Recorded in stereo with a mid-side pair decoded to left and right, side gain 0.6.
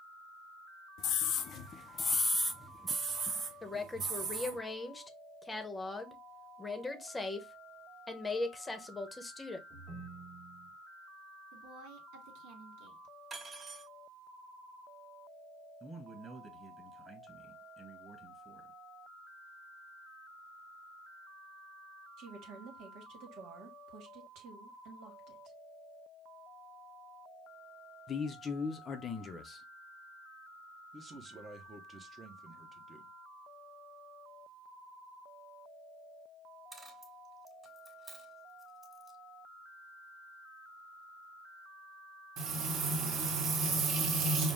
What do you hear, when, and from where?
1.0 s a scream: 70° left, 0.9 m; by 4.6 s 55° right, 1.4 m
3.6 s a woman speaking: 15° left, 1.0 m
9.7 s a ringtone: 20° right, 1.3 m
11.5 s a woman speaking: 70° right, 1.7 m
13.3 s cutlery clinking: 20° right, 1.7 m
15.8 s a man speaking: 15° right, 2 m
22.2 s a woman speaking: 65° right, 1.6 m
28.1 s a man speaking: 35° left, 0.7 m
30.9 s a man speaking: 25° right, 1.2 m
36.7 s a dropped coin: 15° right, 2 m
42.4 s frying: 60° right, 2.0 m